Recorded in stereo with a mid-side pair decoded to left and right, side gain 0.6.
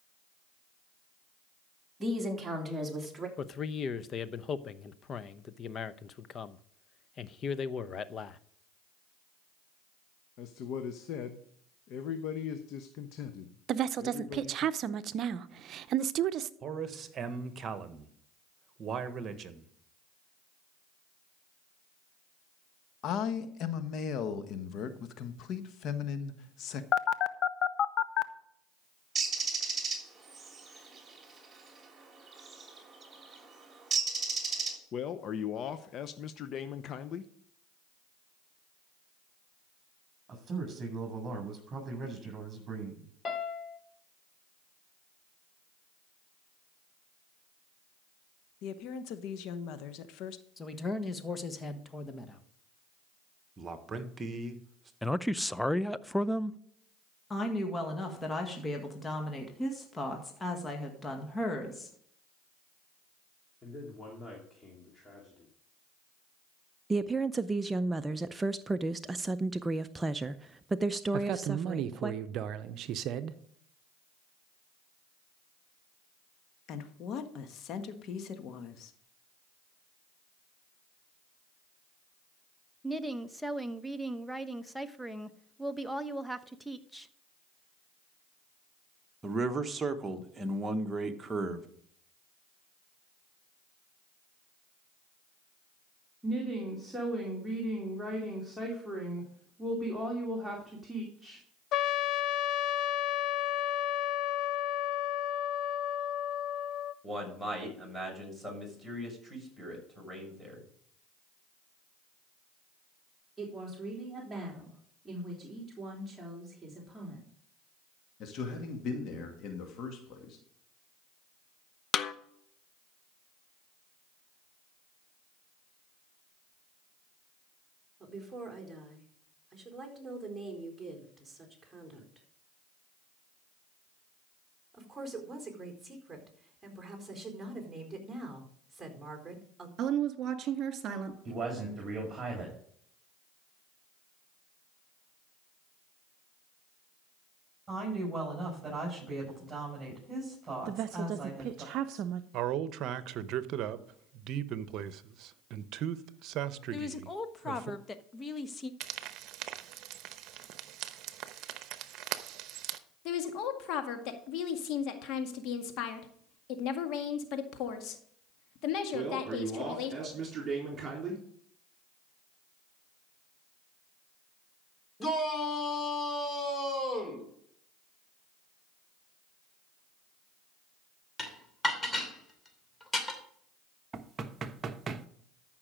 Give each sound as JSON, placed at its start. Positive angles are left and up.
{"t": 2.0, "sound": "a woman speaking", "azimuth_deg": -15, "distance_m": 2.5}
{"t": 3.4, "sound": "a man speaking", "azimuth_deg": 40, "distance_m": 0.8}
{"t": 10.4, "sound": "a man speaking", "azimuth_deg": 65, "distance_m": 1.0}
{"t": 13.7, "sound": "a woman speaking", "azimuth_deg": -55, "distance_m": 0.7}
{"t": 16.6, "sound": "a man speaking", "azimuth_deg": -40, "distance_m": 1.4}
{"t": 23.0, "sound": "a man speaking", "azimuth_deg": 55, "distance_m": 1.3}
{"t": 26.9, "sound": "a phone buzzing", "azimuth_deg": 50, "distance_m": 0.6}
{"t": 29.1, "sound": "a bird", "azimuth_deg": -25, "distance_m": 3.5}
{"t": 34.9, "sound": "a man speaking", "azimuth_deg": 50, "distance_m": 0.8}
{"t": 40.3, "sound": "a man speaking", "azimuth_deg": -35, "distance_m": 7.5}
{"t": 43.2, "sound": "a piano", "azimuth_deg": 35, "distance_m": 1.2}
{"t": 48.6, "sound": "a woman speaking", "azimuth_deg": 70, "distance_m": 1.2}
{"t": 50.6, "sound": "a man speaking", "azimuth_deg": 25, "distance_m": 1.5}
{"t": 53.6, "sound": "a man speaking", "azimuth_deg": -30, "distance_m": 1.5}
{"t": 55.0, "sound": "a man speaking", "azimuth_deg": 5, "distance_m": 0.5}
{"t": 57.3, "sound": "a woman speaking", "azimuth_deg": 20, "distance_m": 2.0}
{"t": 63.6, "sound": "a man speaking", "azimuth_deg": 20, "distance_m": 3.0}
{"t": 66.9, "sound": "a woman speaking", "azimuth_deg": -15, "distance_m": 0.5}
{"t": 71.1, "sound": "a man speaking", "azimuth_deg": -60, "distance_m": 0.7}
{"t": 76.7, "sound": "a woman speaking", "azimuth_deg": 55, "distance_m": 1.5}
{"t": 82.8, "sound": "a woman speaking", "azimuth_deg": 0, "distance_m": 1.0}
{"t": 89.2, "sound": "a man speaking", "azimuth_deg": -25, "distance_m": 1.4}
{"t": 96.2, "sound": "a woman speaking", "azimuth_deg": 0, "distance_m": 2.5}
{"t": 101.7, "sound": "a trumpet", "azimuth_deg": 60, "distance_m": 0.5}
{"t": 107.0, "sound": "a man speaking", "azimuth_deg": 0, "distance_m": 7.0}
{"t": 113.4, "sound": "a woman speaking", "azimuth_deg": -15, "distance_m": 3.5}
{"t": 118.2, "sound": "a man speaking", "azimuth_deg": 60, "distance_m": 2.5}
{"t": 121.9, "sound": "a snare drum", "azimuth_deg": 45, "distance_m": 0.8}
{"t": 128.0, "sound": "a woman speaking", "azimuth_deg": -10, "distance_m": 4.5}
{"t": 134.7, "sound": "a woman speaking", "azimuth_deg": -15, "distance_m": 4.0}
{"t": 139.8, "sound": "a woman speaking", "azimuth_deg": -50, "distance_m": 2.0}
{"t": 141.2, "sound": "a man speaking", "azimuth_deg": -30, "distance_m": 3.5}
{"t": 147.7, "sound": "a woman speaking", "azimuth_deg": -20, "distance_m": 7.5}
{"t": 150.7, "sound": "a woman speaking", "azimuth_deg": -60, "distance_m": 0.6}
{"t": 152.3, "sound": "a man speaking", "azimuth_deg": -60, "distance_m": 0.8}
{"t": 156.7, "sound": "a woman speaking", "azimuth_deg": 30, "distance_m": 1.2}
{"t": 158.8, "sound": "frying", "azimuth_deg": -65, "distance_m": 0.8}
{"t": 163.1, "sound": "a woman speaking", "azimuth_deg": 65, "distance_m": 1.8}
{"t": 168.9, "sound": "a man speaking", "azimuth_deg": -40, "distance_m": 4.0}
{"t": 175.0, "sound": "a shout", "azimuth_deg": 25, "distance_m": 5.0}
{"t": 181.2, "sound": "dishes clattering", "azimuth_deg": 15, "distance_m": 2.5}
{"t": 183.9, "sound": "knocking", "azimuth_deg": -35, "distance_m": 1.1}